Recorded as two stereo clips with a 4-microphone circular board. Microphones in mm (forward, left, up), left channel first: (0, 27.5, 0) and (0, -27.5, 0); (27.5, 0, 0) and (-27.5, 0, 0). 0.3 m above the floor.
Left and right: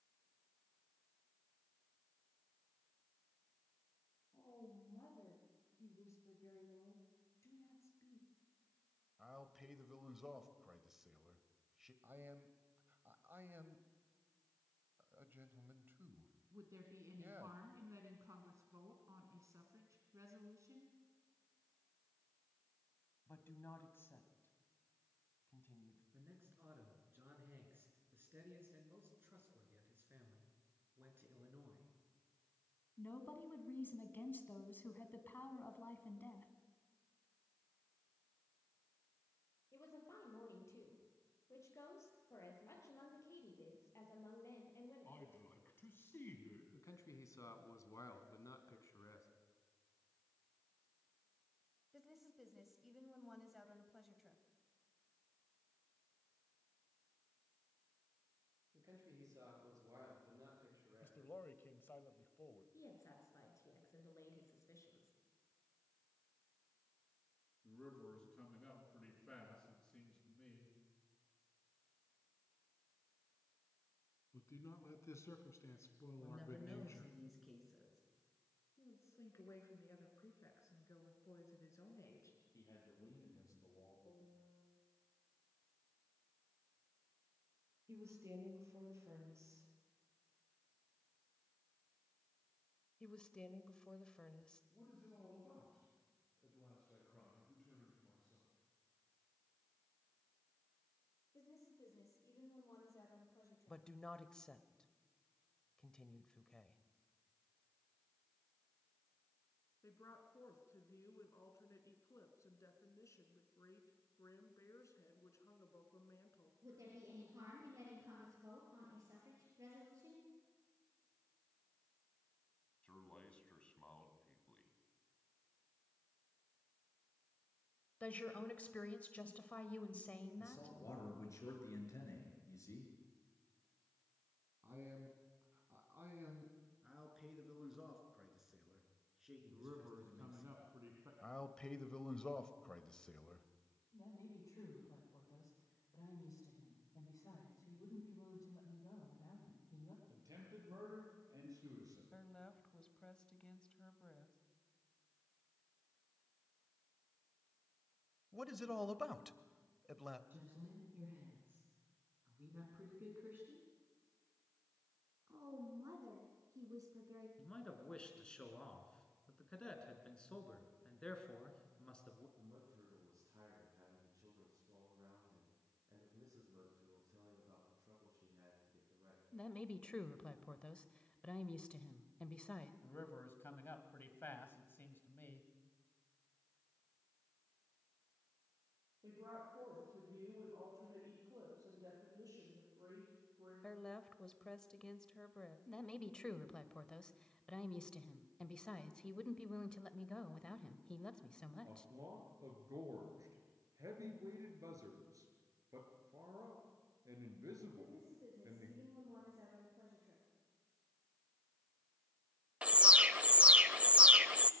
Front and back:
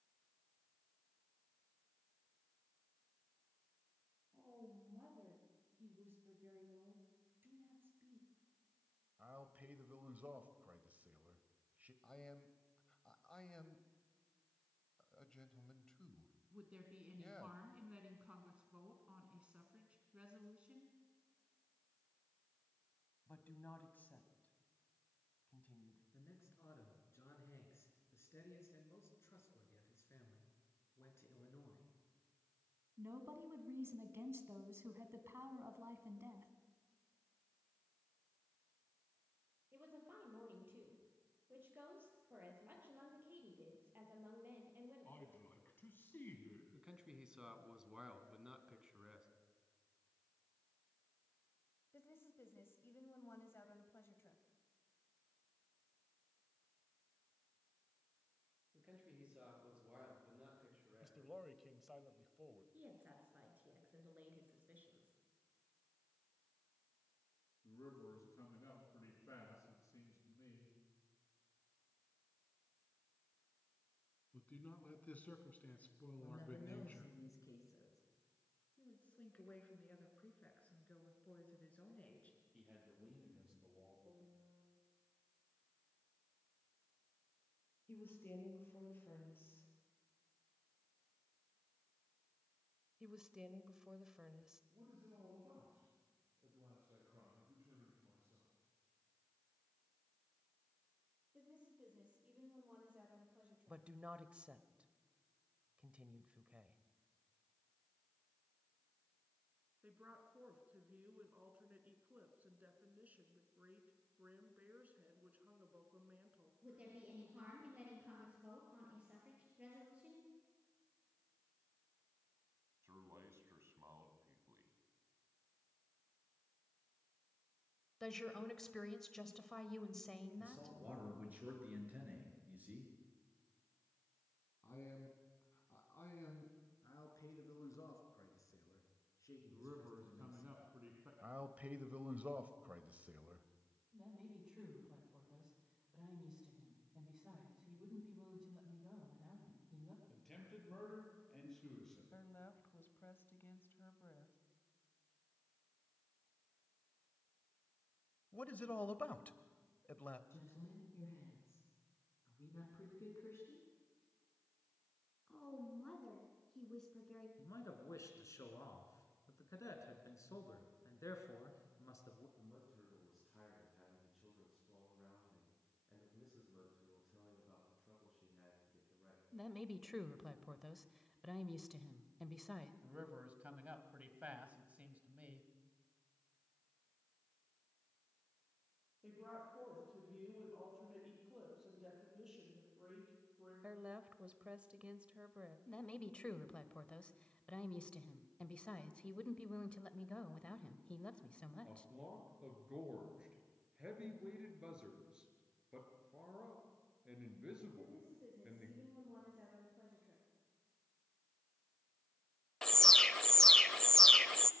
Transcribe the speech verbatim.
Oh, mother, he whispered very low, do not speak. I'll pay the villains off, cried the sailor. She, I am, I, I am a gentleman too. Would there be any yeah. harm in letting Congress vote on a suffrage resolution? But do not accept. Continued. The next autumn, John Hanks, the steadiest and most trustworthy of his family, went to Illinois. Nobody would reason against those who had the power of life and death. It was a fine morning, too, which goes for as much among the katydids as among men and women. I'd like to see it. The country he saw was wild, but not picturesque. Business is business, even when one is out on a pleasure trip. The country he saw was wild, but not picturesque. Mister Lorry came silently forward. He had satisfied T X and allayed his suspicions. The river is coming up pretty fast, it seems to me. But do not let this circumstance spoil our good nature. In these cases. He would slink away from the other prefects and go with boys of his own age. He had to lean against the wall. He was standing before the furnace. He was standing before the furnace. What is it all about? At last I cried, returning to myself. Business is business, even when one is out on a pleasure trip. But do not accept, continued Fouquet. They brought forth to view an alternate eclipse and definition the great grim bear's head which hung above the mantle. Would there be any harm in letting Congress vote on a suffrage resolution? Sir Leicester smiled feebly. Does your own experience justify you in saying that? The salt water would short the antennae, you see. I am... I am... I'll pay the villains off, cried the sailor. Shaking the river is coming up pretty fast. I'll pay the villains off, cried the sailor. That may be true, replied Porthos, but I'm used to him. And besides, he wouldn't be willing to let me go without him. He loved me. Attempted murder and suicide. Her left was pressed against her breast. What is it all about? At last. Gentlemen, your hands. Are we not pretty good, Christian? Oh, mother, he whispered very... He might have wished to show off, but the cadet had been sobered, and therefore must have... The Mud Turtle was tired of having the children sprawl around him, and of Missus Mud Turtle telling about the trouble she had to get the right... That may be true, replied Porthos, but I am used to him, and besides... The river is coming up pretty fast, it seems to me. They brought forth to view an alternate eclipse and definition the great grim... Her left was pressed against her breast. That may be true, replied Porthos, but I am used to him, and besides, he wouldn't be willing to let me go without him. He loves me so much. A flock of gorged, heavy-weighted buzzards, but far up and invisible. This is business, and the... even when one is out on a pleasure trip.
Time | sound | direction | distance
4.3 | a woman speaking | 125° left | 5.5 m
9.2 | a man speaking | 165° right | 1.5 m
12.0 | a man speaking | 70° right | 1.2 m
16.5 | a woman speaking | 115° right | 2.5 m
23.3 | a woman speaking | 50° left | 2 m
26.1 | a man speaking | 40° right | 4.5 m
33.0 | a woman speaking | 140° left | 2 m
39.7 | a woman speaking | 125° left | 6 m
45.0 | a man speaking | 45° left | 3 m
46.7 | a man speaking | 105° left | 2.5 m
51.9 | a woman speaking | 5° right | 1.7 m
58.7 | a man speaking | 115° right | 7.5 m
61.0 | a man speaking | 95° left | 1.1 m
62.7 | a woman speaking | 120° left | 5 m
67.6 | a man speaking | 15° left | 5 m
74.3 | a man speaking | 60° left | 2.5 m
76.2 | a woman speaking | straight ahead | 3.5 m
78.8 | a woman speaking | 60° left | 5 m
82.5 | a man speaking | 105° left | 7 m
84.1 | a piano | 125° left | 6 m
87.9 | a woman speaking | 55° right | 6 m
93.0 | a woman speaking | 125° left | 1.2 m
94.7 | a man speaking | 165° left | 5.5 m
101.3 | a woman speaking | 110° left | 7.5 m
103.7 | a woman speaking | 150° left | 1.0 m
109.8 | a woman speaking | 120° left | 3 m
116.6 | a woman speaking | 115° right | 5.5 m
122.8 | a man speaking | 155° left | 2.5 m
128.0 | a woman speaking | 70° left | 1.6 m
130.4 | a man speaking | 120° left | 5.5 m
134.6 | a man speaking | 45° right | 2.5 m
136.8 | a man speaking | 5° right | 4 m
139.5 | a man speaking | 125° right | 2.5 m
141.2 | a man speaking | 155° left | 1.0 m
143.9 | a woman speaking | 95° left | 9.5 m
150.1 | a man speaking | 85° right | 7.5 m
152.1 | a woman speaking | 20° left | 1.6 m
158.3 | a man speaking | 10° right | 0.9 m
160.3 | a woman speaking | 35° right | 3.5 m
165.3 | a woman speaking | 80° right | 3 m
167.4 | a man speaking | 15° left | 3.5 m
172.4 | a man speaking | 95° right | 4.5 m
179.3 | a woman speaking | 95° left | 0.9 m
182.8 | a man speaking | 125° left | 1.8 m
189.0 | a woman speaking | 100° right | 8 m
193.6 | a woman speaking | 155° left | 1.2 m
195.7 | a woman speaking | 35° left | 1.0 m
201.6 | a man speaking | 110° right | 4 m
207.8 | a woman speaking | 115° right | 5 m
212.6 | an alarm | 65° right | 0.6 m